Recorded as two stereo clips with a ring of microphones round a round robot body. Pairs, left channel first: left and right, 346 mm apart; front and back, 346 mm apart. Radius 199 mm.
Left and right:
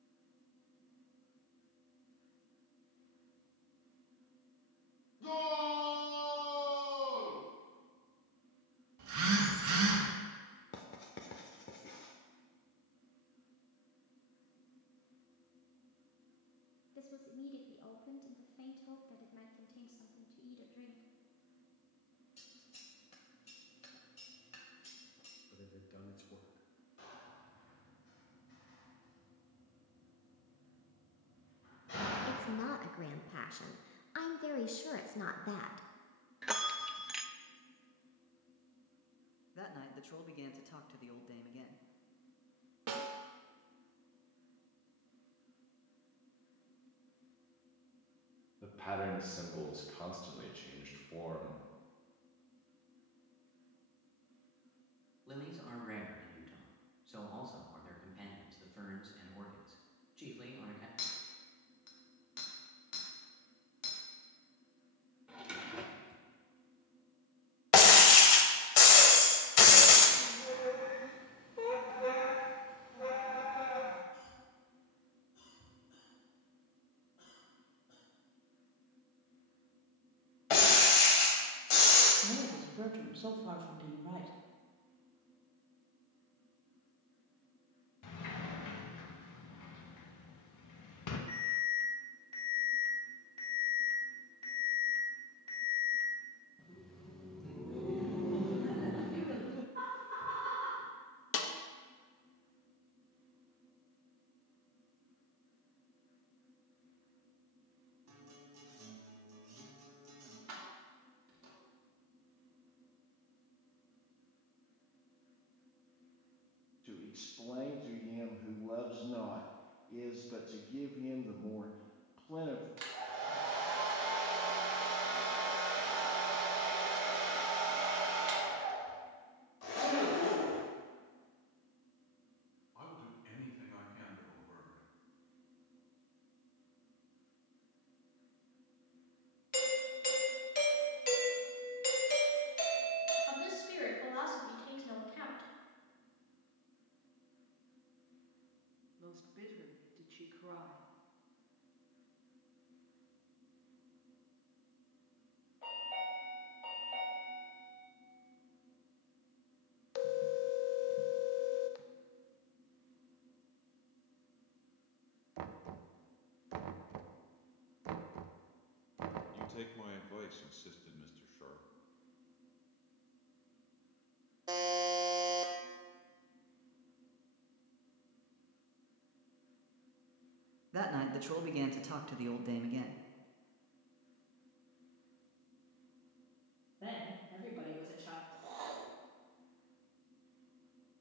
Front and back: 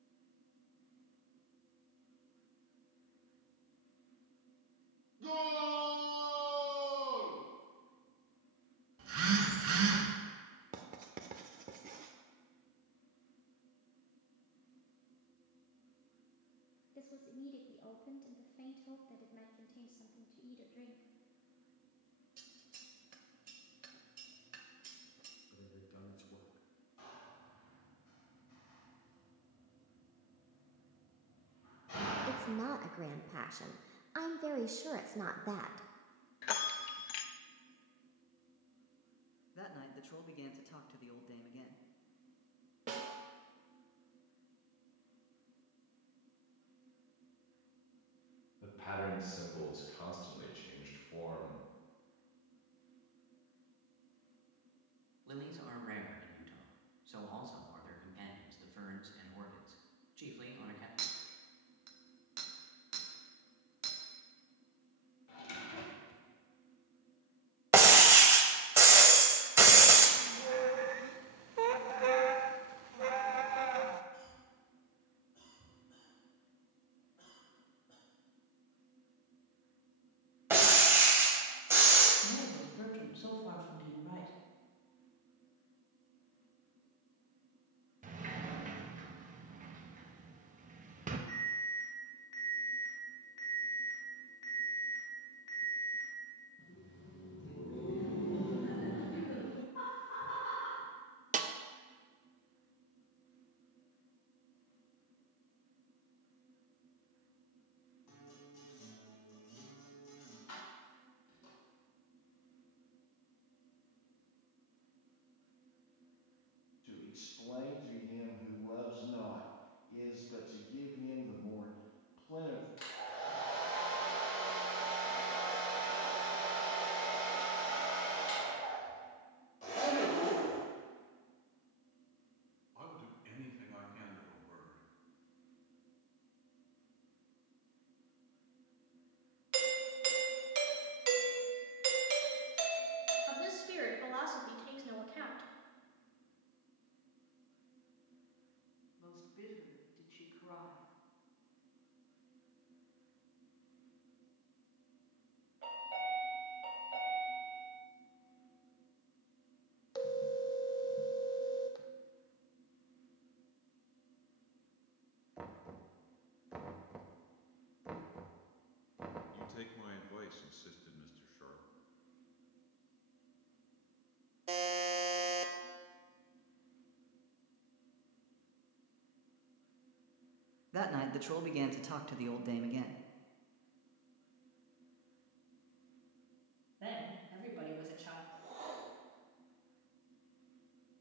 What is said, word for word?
Gol! This was immediately opened in the faint hope that it might contain something to eat or drink. But it had done its work. It's not a grand passion. I'm very sure it's not that. That night, the troll began to talk to the old dame again. The patterned symbols constantly changed form. Lilies are rare in Utah. So also are their companions, the ferns and orchids, chiefly on a cactus. Nor was Bertram so far from being right. To explain to him who loves not is but to give him the more plentiful. I will do anything I can to help Bernard. Of this spirit, philosophy takes no account. Most bitterly did she cry. You take my advice, insisted Mister Sharp. That night, the troll began to talk to the old dame again. Then, everybody was in shock.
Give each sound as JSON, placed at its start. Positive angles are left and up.
{"t": 5.2, "sound": "a shout", "azimuth_deg": 125, "distance_m": 2.5}
{"t": 9.0, "sound": "a phone buzzing", "azimuth_deg": -130, "distance_m": 1.3}
{"t": 10.7, "sound": "writing", "azimuth_deg": 130, "distance_m": 0.5}
{"t": 16.9, "sound": "a woman speaking", "azimuth_deg": 60, "distance_m": 0.9}
{"t": 22.4, "sound": "scissors", "azimuth_deg": 145, "distance_m": 0.6}
{"t": 25.5, "sound": "a man speaking", "azimuth_deg": 30, "distance_m": 1.6}
{"t": 27.0, "sound": "a door slam", "azimuth_deg": 30, "distance_m": 2.5}
{"t": 32.3, "sound": "a woman speaking", "azimuth_deg": 105, "distance_m": 0.6}
{"t": 36.4, "sound": "a bell", "azimuth_deg": 0, "distance_m": 0.5}
{"t": 39.5, "sound": "a man speaking", "azimuth_deg": 45, "distance_m": 0.9}
{"t": 42.9, "sound": "a snare drum", "azimuth_deg": -115, "distance_m": 0.6}
{"t": 48.6, "sound": "a man speaking", "azimuth_deg": 5, "distance_m": 1.7}
{"t": 55.3, "sound": "a man speaking", "azimuth_deg": 180, "distance_m": 2.0}
{"t": 61.0, "sound": "a clink", "azimuth_deg": 135, "distance_m": 1.1}
{"t": 65.3, "sound": "a drawer", "azimuth_deg": -5, "distance_m": 1.3}
{"t": 67.7, "sound": "breaking glass", "azimuth_deg": 100, "distance_m": 1.0}
{"t": 70.2, "sound": "a squeak", "azimuth_deg": 165, "distance_m": 0.7}
{"t": 74.1, "sound": "a cough", "azimuth_deg": 85, "distance_m": 4.0}
{"t": 80.5, "sound": "breaking glass", "azimuth_deg": 95, "distance_m": 2.5}
{"t": 82.2, "sound": "a woman speaking", "azimuth_deg": -15, "distance_m": 2.5}
{"t": 88.0, "sound": "a sliding door", "azimuth_deg": 115, "distance_m": 1.1}
{"t": 91.3, "sound": "an alarm", "azimuth_deg": -20, "distance_m": 2.0}
{"t": 96.6, "sound": "laughter", "azimuth_deg": 0, "distance_m": 1.1}
{"t": 99.8, "sound": "laughter", "azimuth_deg": -30, "distance_m": 2.5}
{"t": 101.3, "sound": "a snare drum", "azimuth_deg": 120, "distance_m": 0.8}
{"t": 108.1, "sound": "a guitar", "azimuth_deg": -45, "distance_m": 2.5}
{"t": 110.5, "sound": "keys jangling", "azimuth_deg": -50, "distance_m": 2.5}
{"t": 116.8, "sound": "a man speaking", "azimuth_deg": 5, "distance_m": 1.2}
{"t": 122.8, "sound": "a hair dryer", "azimuth_deg": -60, "distance_m": 1.8}
{"t": 129.6, "sound": "a zipper", "azimuth_deg": 70, "distance_m": 2.5}
{"t": 132.8, "sound": "a man speaking", "azimuth_deg": 115, "distance_m": 3.5}
{"t": 139.5, "sound": "a doorbell", "azimuth_deg": 155, "distance_m": 1.7}
{"t": 143.3, "sound": "a woman speaking", "azimuth_deg": 130, "distance_m": 2.5}
{"t": 149.0, "sound": "a woman speaking", "azimuth_deg": -35, "distance_m": 1.6}
{"t": 155.6, "sound": "a chime", "azimuth_deg": 125, "distance_m": 3.5}
{"t": 159.9, "sound": "a phone ringing", "azimuth_deg": 80, "distance_m": 0.7}
{"t": 165.4, "sound": "knocking", "azimuth_deg": -95, "distance_m": 0.5}
{"t": 169.3, "sound": "a man speaking", "azimuth_deg": 25, "distance_m": 0.8}
{"t": 174.5, "sound": "a buzzer", "azimuth_deg": -145, "distance_m": 0.8}
{"t": 180.7, "sound": "a man speaking", "azimuth_deg": -135, "distance_m": 0.7}
{"t": 186.8, "sound": "a woman speaking", "azimuth_deg": 170, "distance_m": 2.0}
{"t": 188.3, "sound": "a whoosh", "azimuth_deg": -110, "distance_m": 0.8}